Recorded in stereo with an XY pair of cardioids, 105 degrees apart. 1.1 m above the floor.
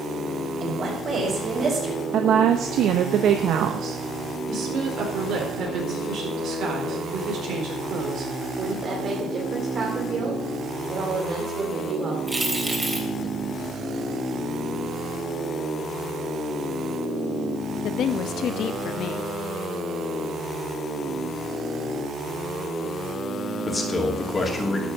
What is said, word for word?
In what way is he a mystery? At last he entered the big house. The smooth upper lip had been sufficient disguise with his change of clothes. Wouldn't that make a difference, Copperfield? At all events, would make you well. The thing was too deep for me. But still, the question re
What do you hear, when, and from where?
0.6 s a woman speaking: 40° right, 5.5 m
2.1 s a woman speaking: 70° right, 0.9 m
4.5 s a woman speaking: 65° right, 4 m
8.6 s a woman speaking: 45° right, 2.5 m
12.3 s keys jangling: 5° right, 3 m
17.8 s a woman speaking: 70° left, 1.1 m
23.7 s a man speaking: 30° left, 3 m